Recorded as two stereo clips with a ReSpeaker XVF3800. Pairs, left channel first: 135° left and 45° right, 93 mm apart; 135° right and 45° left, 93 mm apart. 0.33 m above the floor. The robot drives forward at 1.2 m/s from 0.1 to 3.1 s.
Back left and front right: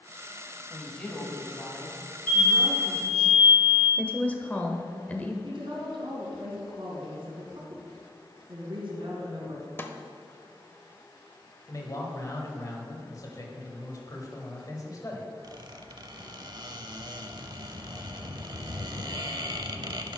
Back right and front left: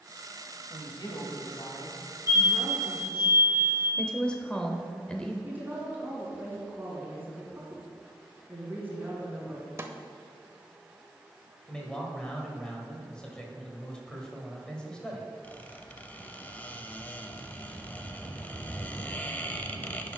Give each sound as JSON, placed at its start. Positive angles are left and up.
{"t": 0.7, "sound": "a woman speaking", "azimuth_deg": -135, "distance_m": 1.2}
{"t": 2.3, "sound": "an explosion", "azimuth_deg": -15, "distance_m": 2.5}
{"t": 4.0, "sound": "a woman speaking", "azimuth_deg": 165, "distance_m": 0.8}
{"t": 5.5, "sound": "a woman speaking", "azimuth_deg": -25, "distance_m": 3.0}
{"t": 9.8, "sound": "a snare drum", "azimuth_deg": 85, "distance_m": 0.6}
{"t": 11.7, "sound": "a man speaking", "azimuth_deg": 150, "distance_m": 1.5}
{"t": 15.4, "sound": "a squeak", "azimuth_deg": -65, "distance_m": 0.6}